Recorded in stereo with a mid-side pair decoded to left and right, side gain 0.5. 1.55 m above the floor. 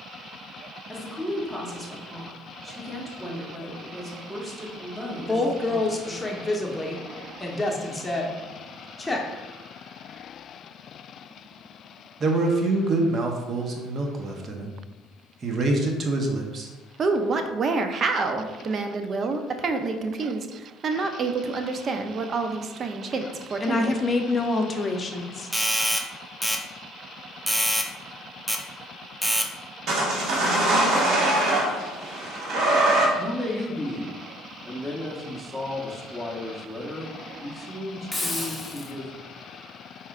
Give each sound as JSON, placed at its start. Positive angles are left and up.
{"t": 0.9, "sound": "a woman speaking", "azimuth_deg": -10, "distance_m": 1.5}
{"t": 5.3, "sound": "a woman speaking", "azimuth_deg": 10, "distance_m": 1.1}
{"t": 12.2, "sound": "a man speaking", "azimuth_deg": -45, "distance_m": 0.9}
{"t": 17.0, "sound": "a woman speaking", "azimuth_deg": -45, "distance_m": 0.6}
{"t": 23.6, "sound": "a woman speaking", "azimuth_deg": 25, "distance_m": 0.7}
{"t": 25.5, "sound": "a doorbell", "azimuth_deg": -5, "distance_m": 0.5}
{"t": 29.9, "sound": "sawing", "azimuth_deg": -60, "distance_m": 1.2}
{"t": 33.2, "sound": "a man speaking", "azimuth_deg": 0, "distance_m": 1.2}
{"t": 38.1, "sound": "a hiss", "azimuth_deg": 5, "distance_m": 0.8}